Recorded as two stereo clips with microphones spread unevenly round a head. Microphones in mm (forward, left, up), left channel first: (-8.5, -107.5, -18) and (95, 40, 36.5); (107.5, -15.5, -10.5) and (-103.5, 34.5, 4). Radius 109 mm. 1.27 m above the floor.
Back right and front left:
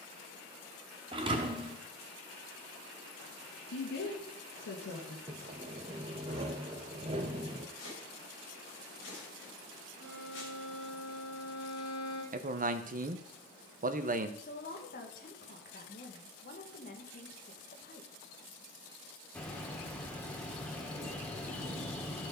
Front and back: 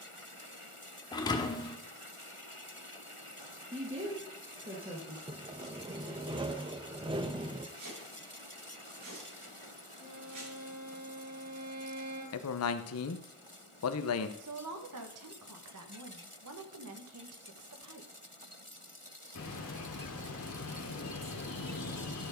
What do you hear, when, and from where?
1.1 s a thud: 55° left, 0.9 m
3.7 s a woman speaking: 125° right, 1.7 m
5.3 s sawing: 105° left, 0.6 m
7.8 s chopping: 165° right, 6 m
10.0 s a violin: 175° right, 4 m
12.3 s a man speaking: 5° left, 0.8 m
14.4 s a woman speaking: 170° right, 1.4 m
19.4 s a bird: 35° right, 1.9 m